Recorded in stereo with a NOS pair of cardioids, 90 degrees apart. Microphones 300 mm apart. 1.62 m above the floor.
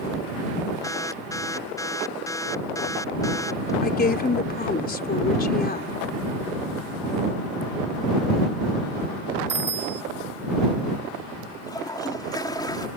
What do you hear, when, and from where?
0.8 s an alarm: 10° left
3.8 s a woman speaking: 30° left
9.5 s a bicycle bell: 35° right
11.7 s a toilet flushing: 15° left